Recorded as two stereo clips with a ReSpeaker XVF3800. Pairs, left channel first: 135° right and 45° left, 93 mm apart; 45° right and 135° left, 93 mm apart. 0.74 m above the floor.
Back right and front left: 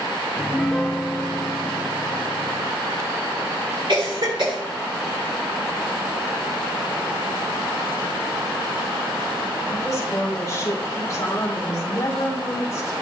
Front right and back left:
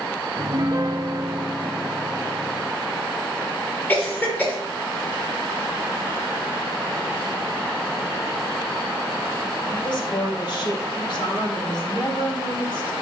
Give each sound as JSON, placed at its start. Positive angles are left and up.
{"t": 0.4, "sound": "a piano", "azimuth_deg": 140, "distance_m": 0.6}
{"t": 3.9, "sound": "a cough", "azimuth_deg": 25, "distance_m": 3.0}
{"t": 9.7, "sound": "a woman speaking", "azimuth_deg": -80, "distance_m": 2.0}